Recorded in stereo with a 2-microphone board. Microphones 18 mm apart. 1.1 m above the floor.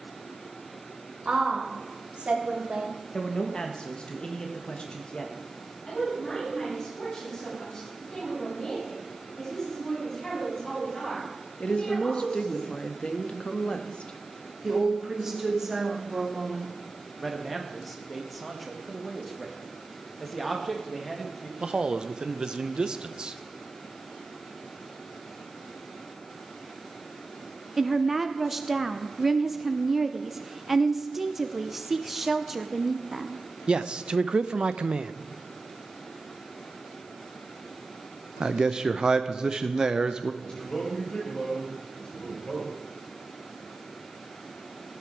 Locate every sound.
1.2 s a woman speaking: 90° right, 4.5 m; by 3.0 s 80° right, 5 m
3.1 s a man speaking: 65° left (ahead or behind), 1.7 m
5.9 s a woman speaking: 50° left (ahead or behind), 8.5 m
11.6 s a woman speaking: 65° left (ahead or behind), 1.5 m
14.6 s a woman speaking: 25° right (ahead or behind), 3 m
17.2 s a man speaking: 10° left (ahead or behind), 2.0 m
21.6 s a man speaking: 45° right (ahead or behind), 1.0 m
27.8 s a woman speaking: 10° right (ahead or behind), 0.7 m
33.7 s a man speaking: 55° right (ahead or behind), 0.6 m
38.4 s a man speaking: 40° right (ahead or behind), 0.7 m
40.4 s a man speaking: 50° left (ahead or behind), 5 m